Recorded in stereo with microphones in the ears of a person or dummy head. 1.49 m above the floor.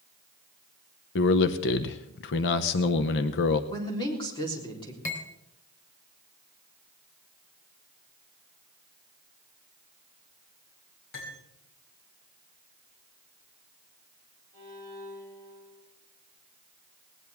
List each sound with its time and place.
1.1 s a man speaking: 65° left (ahead or behind), 0.8 m
3.7 s a woman speaking: 25° left (ahead or behind), 3.5 m
5.0 s cutlery clinking: 25° left (ahead or behind), 3.5 m
11.1 s cutlery clinking: 65° left (ahead or behind), 6 m
14.5 s a violin: 15° left (ahead or behind), 9.5 m